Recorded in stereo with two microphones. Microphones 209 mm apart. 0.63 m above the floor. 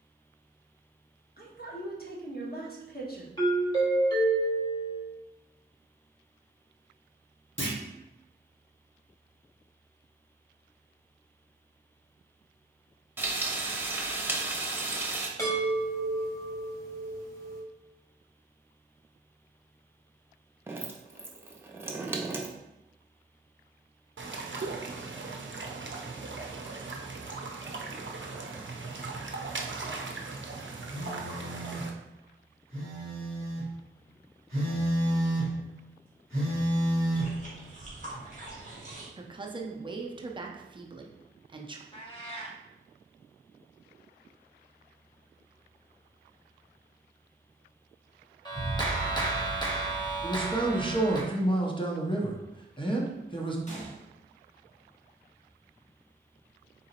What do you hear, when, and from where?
1.4 s a woman speaking: 45° left (ahead or behind), 1.1 m
3.4 s a doorbell: 20° left (ahead or behind), 1.2 m
7.6 s a clunk: 65° left (ahead or behind), 1.7 m
13.2 s frying: 10° right (ahead or behind), 0.7 m
15.4 s a chime: 15° left (ahead or behind), 1.6 m
20.7 s dripping: 10° right (ahead or behind), 0.6 m
24.2 s a bird: 65° right (ahead or behind), 0.6 m
30.9 s a phone buzzing: 75° left (ahead or behind), 1.5 m
37.1 s chewing: 35° left (ahead or behind), 1.4 m
39.2 s a woman speaking: 25° right (ahead or behind), 0.5 m
41.9 s a cat meowing: 25° left (ahead or behind), 0.9 m
48.5 s a clap: 20° left (ahead or behind), 0.8 m
50.2 s a man speaking: 25° left (ahead or behind), 0.6 m
53.7 s a gunshot: 35° left (ahead or behind), 1.4 m